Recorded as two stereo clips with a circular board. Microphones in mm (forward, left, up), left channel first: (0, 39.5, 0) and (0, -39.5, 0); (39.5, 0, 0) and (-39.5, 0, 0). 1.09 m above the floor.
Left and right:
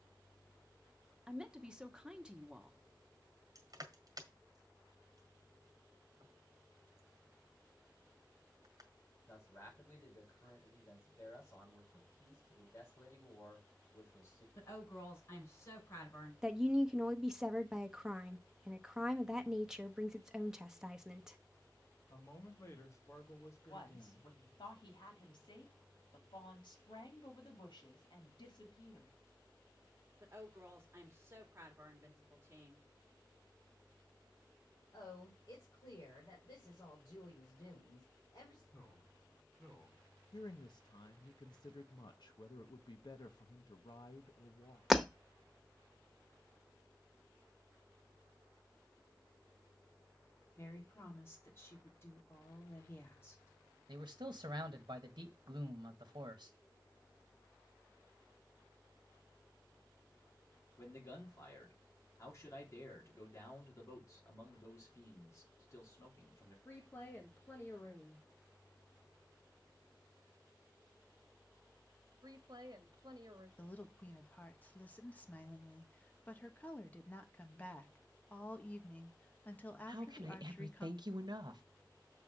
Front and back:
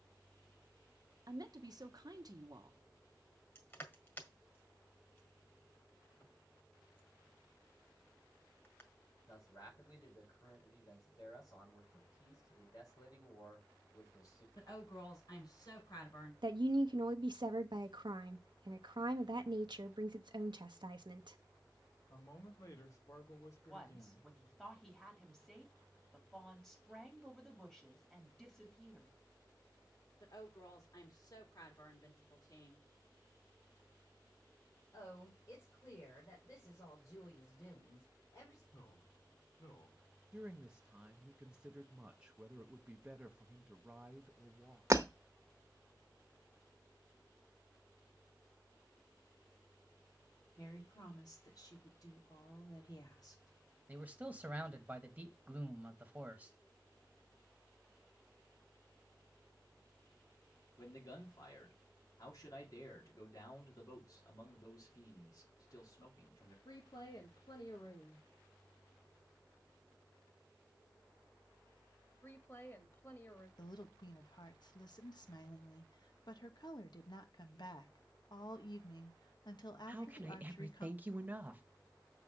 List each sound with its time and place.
1.3 s a woman speaking: 165° right, 1.1 m
3.5 s crushing: 55° right, 1.8 m
9.3 s a man speaking: 40° left, 5 m
14.6 s a woman speaking: 35° left, 5 m
16.4 s a woman speaking: 170° right, 0.8 m
22.1 s a man speaking: 40° left, 1.9 m
23.7 s a woman speaking: 85° left, 2.5 m
30.2 s a woman speaking: 35° right, 2.5 m
34.9 s a woman speaking: 50° left, 4 m
38.7 s a man speaking: 35° left, 3.5 m
40.3 s a woman speaking: 105° left, 0.9 m
44.9 s breaking glass: 175° right, 0.9 m
50.6 s a woman speaking: 35° left, 3 m
53.9 s a man speaking: 105° right, 1.0 m
60.8 s a man speaking: 40° left, 3 m
66.7 s a woman speaking: 30° left, 1.4 m
72.2 s a woman speaking: 55° right, 1.6 m
73.6 s a woman speaking: 20° left, 1.2 m
79.9 s a woman speaking: 110° right, 1.0 m